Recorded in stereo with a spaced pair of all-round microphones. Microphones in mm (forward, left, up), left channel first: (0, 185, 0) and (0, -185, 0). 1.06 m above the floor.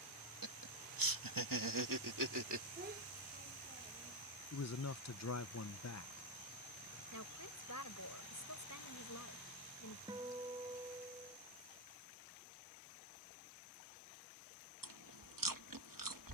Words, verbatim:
It was enough to drive one back. Now Prince Radivor is still spending his life in...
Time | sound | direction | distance
0.4 | laughter | 70° right (ahead or behind) | ?
2.8 | a child speaking | 25° right (ahead or behind) | ?
4.5 | a man speaking | 45° left (ahead or behind) | ?
7.1 | a woman speaking | 50° left (ahead or behind) | ?
10.1 | a guitar | 15° right (ahead or behind) | ?
14.8 | chewing | 65° right (ahead or behind) | ?